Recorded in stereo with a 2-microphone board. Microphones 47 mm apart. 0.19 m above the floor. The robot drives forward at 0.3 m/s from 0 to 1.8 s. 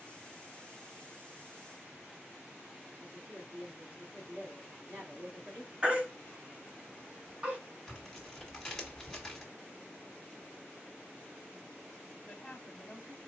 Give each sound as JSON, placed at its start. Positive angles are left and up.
{"t": 3.0, "sound": "a woman speaking", "side_deg": -35, "distance_m": 1.4}
{"t": 5.8, "sound": "a baby crying", "side_deg": -25, "distance_m": 1.3}
{"t": 7.9, "sound": "tearing paper", "side_deg": 10, "distance_m": 1.7}
{"t": 12.2, "sound": "a woman speaking", "side_deg": 0, "distance_m": 1.9}